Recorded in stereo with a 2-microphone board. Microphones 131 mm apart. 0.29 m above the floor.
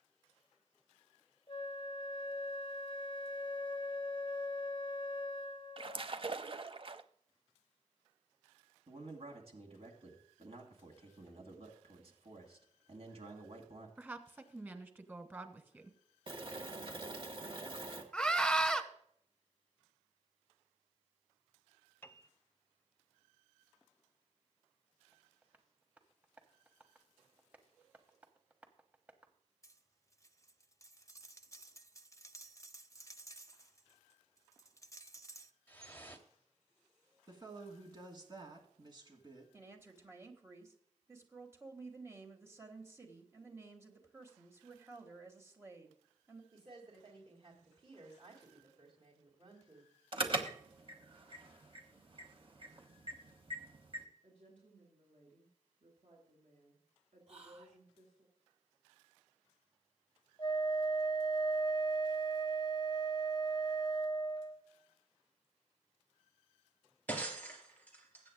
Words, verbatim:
The woman brought it to me directly, but not before taking another look towards the forest, and then drawing a white blanc. Perhaps I can manage to go abroad with you. Ah! The fellow who does that, Mister Bit. In answer to my inquiries, this girl told me the name of the southern city and the names of the persons who had held her as a slave. And he says that if anything happened to Peters, I could be the first man he would run to. A gentleman, milady, replied the man, at the rose and crystal.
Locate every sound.
1.5 s a flute: 40° left (ahead or behind), 1.1 m
5.8 s a splash: 45° right (ahead or behind), 0.6 m
8.9 s a man speaking: 50° right (ahead or behind), 2.5 m
14.0 s a woman speaking: 15° right (ahead or behind), 1.2 m
16.3 s boiling: 40° right (ahead or behind), 1.7 m
18.1 s a scream: 5° left (ahead or behind), 1.0 m
22.0 s a piano: 15° left (ahead or behind), 0.8 m
25.1 s tapping: 10° right (ahead or behind), 1.2 m
29.6 s cutlery clinking: 25° left (ahead or behind), 0.5 m
35.7 s dripping: 15° left (ahead or behind), 1.5 m
37.3 s a woman speaking: 35° right (ahead or behind), 3 m
39.5 s a woman speaking: 20° right (ahead or behind), 1.5 m
46.5 s a woman speaking: 40° right (ahead or behind), 1.9 m
50.1 s an alarm: 45° right (ahead or behind), 1.3 m
54.2 s a woman speaking: 70° right (ahead or behind), 4 m
57.3 s whispering: 55° right (ahead or behind), 2 m
60.4 s a flute: 35° left (ahead or behind), 1.2 m
67.1 s breaking glass: 15° left (ahead or behind), 2.5 m